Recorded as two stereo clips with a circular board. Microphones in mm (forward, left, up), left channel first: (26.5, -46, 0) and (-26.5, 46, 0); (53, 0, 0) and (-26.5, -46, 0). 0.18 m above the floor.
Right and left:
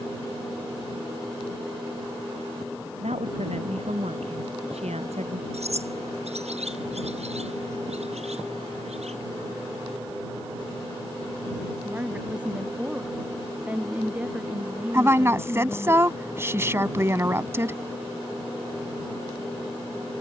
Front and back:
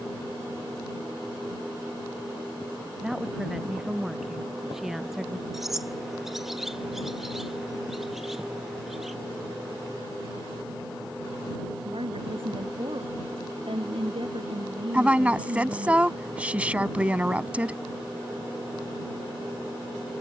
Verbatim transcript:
That would prevent me from working, she answered with Margaret listened in horror and endeavored in Have I not said so? She sharply interrupted.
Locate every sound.
3.0 s a woman speaking: 125° left
5.5 s a bird: 125° left
11.8 s a woman speaking: 160° right
14.9 s a woman speaking: 150° left